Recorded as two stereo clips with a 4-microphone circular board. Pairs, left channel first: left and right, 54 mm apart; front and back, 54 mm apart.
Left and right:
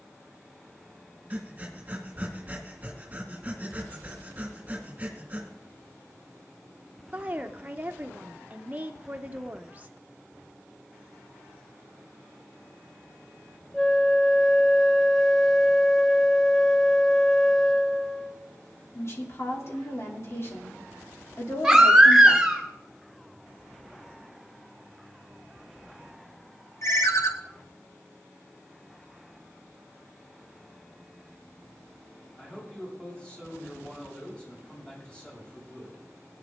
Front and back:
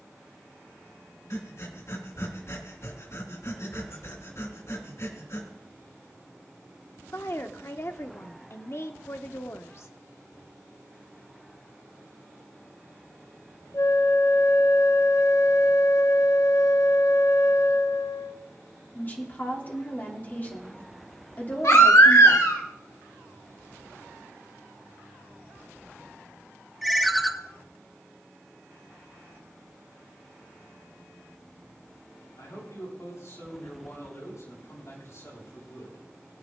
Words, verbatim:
Fire! Cried everyone, and made for the doors. When she paused in her lamentation, a door opened up. I hope you have both sowed your wild oats and have come back to sell it for wood.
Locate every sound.
1.3 s breathing: 25° right, 2 m
7.1 s a woman speaking: 30° right, 1.0 m
13.7 s a flute: 5° left, 0.6 m
18.9 s a woman speaking: 55° left, 3 m
21.6 s a baby crying: 10° right, 2.5 m
26.8 s a ringtone: 90° left, 1.4 m
32.4 s a man speaking: 15° left, 8 m